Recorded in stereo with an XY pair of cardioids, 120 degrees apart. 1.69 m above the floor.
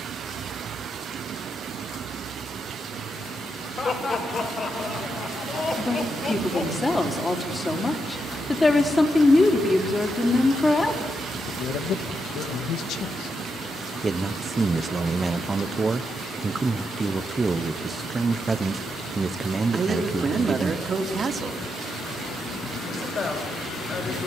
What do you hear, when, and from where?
3.8 s laughter: 35° left, 6 m; by 6.7 s 40° left, 4 m
5.8 s a woman speaking: 20° left, 4.5 m
11.5 s a man speaking: 70° left, 2 m
14.0 s a man speaking: 20° right, 1.0 m
19.7 s a man speaking: 30° right, 3 m
22.9 s a woman speaking: 40° left, 8.5 m